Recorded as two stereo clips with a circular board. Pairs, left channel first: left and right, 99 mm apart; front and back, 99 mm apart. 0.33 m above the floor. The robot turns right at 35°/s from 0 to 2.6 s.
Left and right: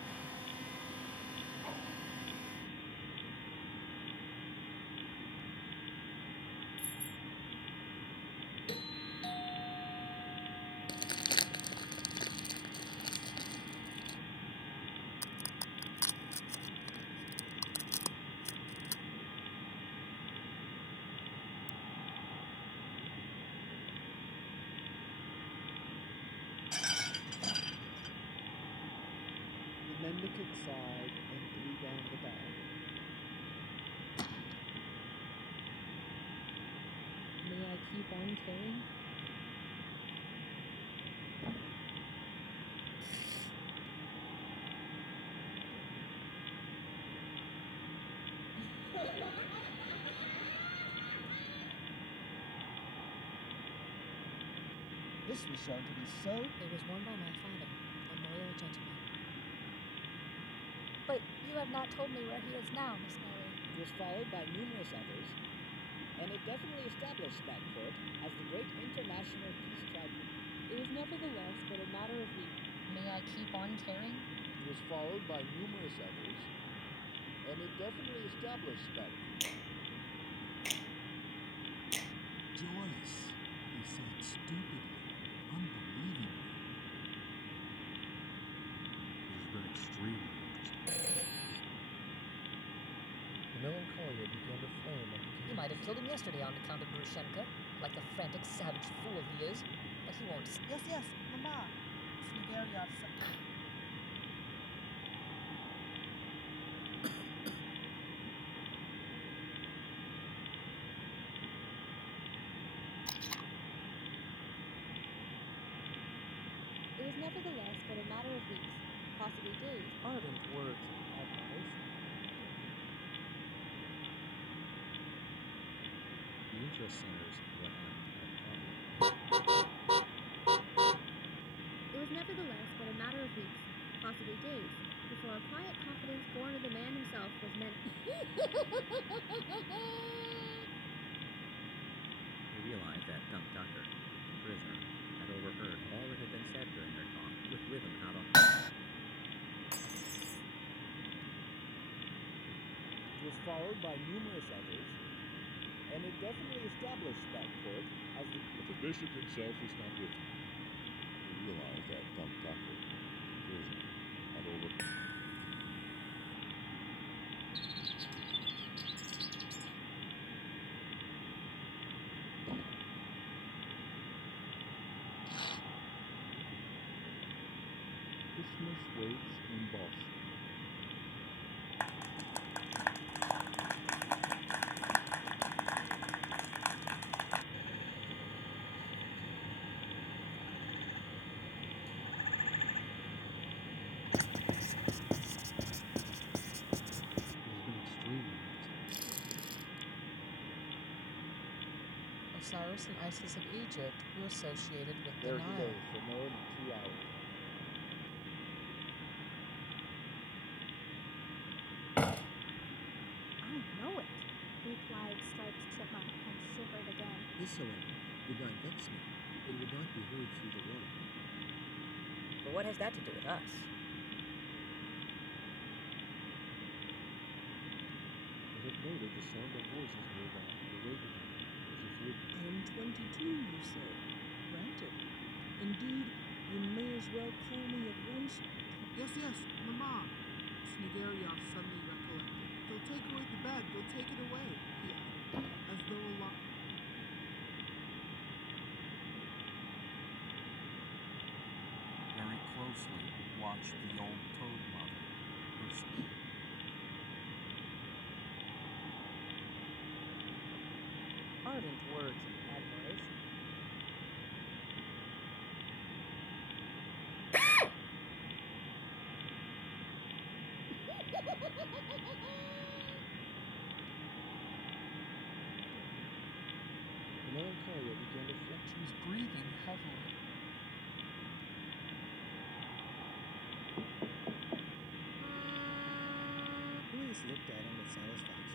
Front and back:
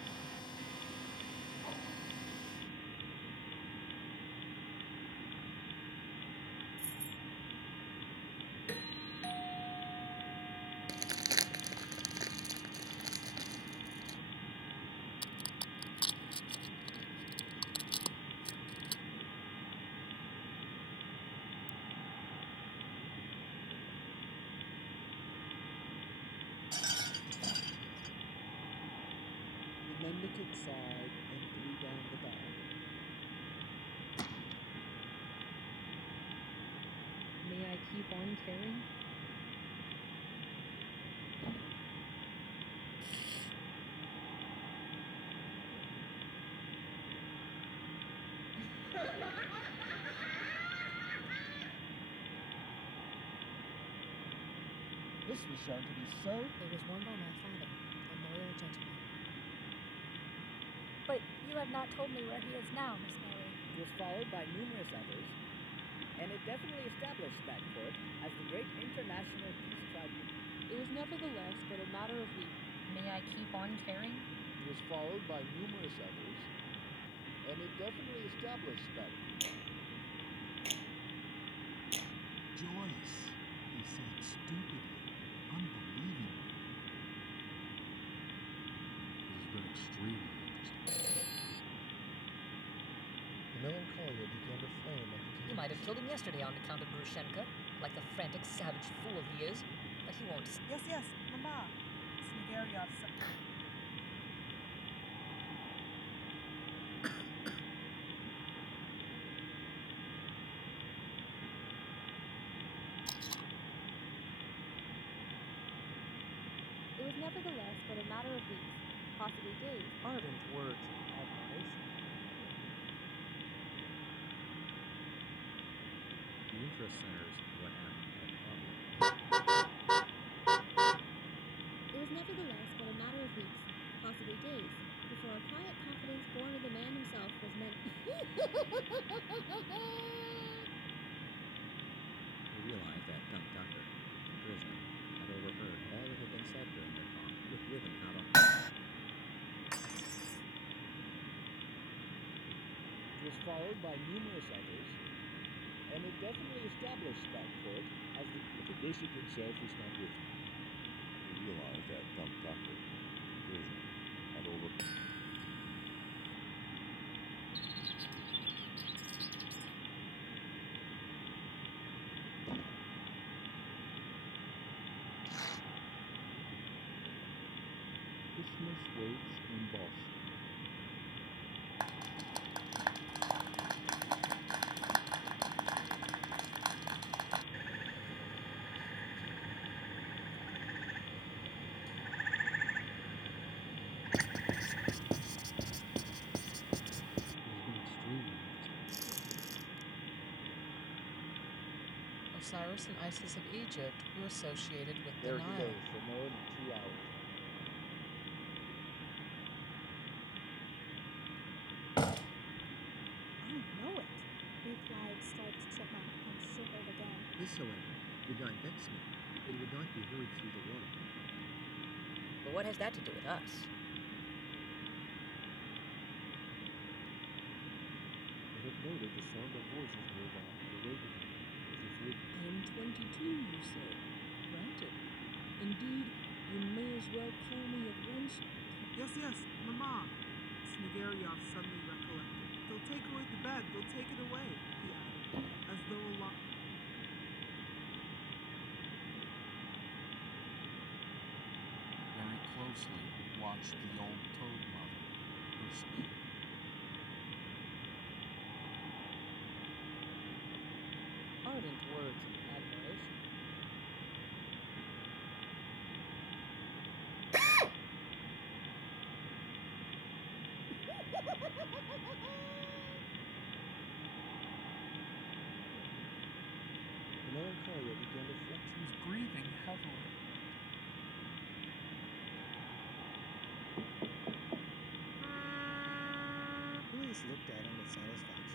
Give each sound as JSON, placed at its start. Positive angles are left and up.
{"t": 6.8, "sound": "keys jangling", "azimuth_deg": 120}
{"t": 8.7, "sound": "a doorbell", "azimuth_deg": 70}
{"t": 10.9, "sound": "crumpling", "azimuth_deg": 130}
{"t": 15.2, "sound": "a crack", "azimuth_deg": 25}
{"t": 21.7, "sound": "a ringtone", "azimuth_deg": 65}
{"t": 26.7, "sound": "a rattle", "azimuth_deg": -170}
{"t": 29.9, "sound": "a woman speaking", "azimuth_deg": 15}
{"t": 34.2, "sound": "a gunshot", "azimuth_deg": 50}
{"t": 37.4, "sound": "a woman speaking", "azimuth_deg": 80}
{"t": 41.4, "sound": "a thud", "azimuth_deg": -25}
{"t": 43.0, "sound": "a hiss", "azimuth_deg": -140}
{"t": 48.6, "sound": "laughter", "azimuth_deg": 80}
{"t": 55.3, "sound": "a man speaking", "azimuth_deg": 105}
{"t": 56.6, "sound": "a woman speaking", "azimuth_deg": -170}
{"t": 61.1, "sound": "a woman speaking", "azimuth_deg": 60}
{"t": 63.7, "sound": "a man speaking", "azimuth_deg": 70}
{"t": 70.7, "sound": "a woman speaking", "azimuth_deg": 85}
{"t": 72.9, "sound": "a woman speaking", "azimuth_deg": 115}
{"t": 74.5, "sound": "a man speaking", "azimuth_deg": 130}
{"t": 79.4, "sound": "a finger snap", "azimuth_deg": 180}
{"t": 82.6, "sound": "a man speaking", "azimuth_deg": 100}
{"t": 89.3, "sound": "a man speaking", "azimuth_deg": 30}
{"t": 90.9, "sound": "a phone ringing", "azimuth_deg": -20}
{"t": 93.5, "sound": "a man speaking", "azimuth_deg": -30}
{"t": 95.5, "sound": "a man speaking", "azimuth_deg": 80}
{"t": 100.7, "sound": "a woman speaking", "azimuth_deg": 60}
{"t": 103.2, "sound": "a hiss", "azimuth_deg": 50}
{"t": 107.0, "sound": "a cough", "azimuth_deg": -80}
{"t": 113.1, "sound": "tape being pulled", "azimuth_deg": 15}
{"t": 117.0, "sound": "a woman speaking", "azimuth_deg": -75}
{"t": 120.0, "sound": "a man speaking", "azimuth_deg": -120}
{"t": 126.5, "sound": "a man speaking", "azimuth_deg": 105}
{"t": 128.9, "sound": "a car horn", "azimuth_deg": -85}
{"t": 131.9, "sound": "a woman speaking", "azimuth_deg": 15}
{"t": 137.8, "sound": "laughter", "azimuth_deg": 50}
{"t": 142.5, "sound": "a man speaking", "azimuth_deg": -20}
{"t": 148.3, "sound": "hammering", "azimuth_deg": 50}
{"t": 149.7, "sound": "cutlery clinking", "azimuth_deg": -85}
{"t": 153.1, "sound": "a man speaking", "azimuth_deg": 155}
{"t": 158.6, "sound": "a man speaking", "azimuth_deg": -5}
{"t": 161.2, "sound": "a man speaking", "azimuth_deg": 65}
{"t": 164.8, "sound": "a chime", "azimuth_deg": 160}
{"t": 167.6, "sound": "a bird", "azimuth_deg": -105}
{"t": 172.4, "sound": "a thud", "azimuth_deg": -60}
{"t": 175.3, "sound": "tearing paper", "azimuth_deg": 55}
{"t": 178.3, "sound": "a man speaking", "azimuth_deg": 135}
{"t": 181.8, "sound": "a clap", "azimuth_deg": 150}
{"t": 187.5, "sound": "a bird", "azimuth_deg": 85}
{"t": 194.1, "sound": "writing", "azimuth_deg": -150}
{"t": 197.4, "sound": "a man speaking", "azimuth_deg": 5}
{"t": 198.9, "sound": "a crack", "azimuth_deg": -125}
{"t": 202.3, "sound": "a woman speaking", "azimuth_deg": -90}
{"t": 205.2, "sound": "a man speaking", "azimuth_deg": 50}
{"t": 212.0, "sound": "a door slam", "azimuth_deg": 20}
{"t": 213.4, "sound": "a woman speaking", "azimuth_deg": 170}
{"t": 217.4, "sound": "a man speaking", "azimuth_deg": 100}
{"t": 222.4, "sound": "a man speaking", "azimuth_deg": -85}
{"t": 228.5, "sound": "a man speaking", "azimuth_deg": -115}
{"t": 232.3, "sound": "a woman speaking", "azimuth_deg": -40}
{"t": 239.0, "sound": "a woman speaking", "azimuth_deg": 65}
{"t": 245.3, "sound": "a thud", "azimuth_deg": -175}
{"t": 252.1, "sound": "a man speaking", "azimuth_deg": -150}
{"t": 255.9, "sound": "a whoosh", "azimuth_deg": 0}
{"t": 261.4, "sound": "a man speaking", "azimuth_deg": -155}
{"t": 267.3, "sound": "a drill", "azimuth_deg": 150}
{"t": 270.7, "sound": "laughter", "azimuth_deg": -115}
{"t": 277.3, "sound": "a man speaking", "azimuth_deg": -60}
{"t": 278.7, "sound": "a woman speaking", "azimuth_deg": 65}
{"t": 283.8, "sound": "knocking", "azimuth_deg": -140}
{"t": 285.2, "sound": "a trumpet", "azimuth_deg": -115}
{"t": 286.9, "sound": "a man speaking", "azimuth_deg": -50}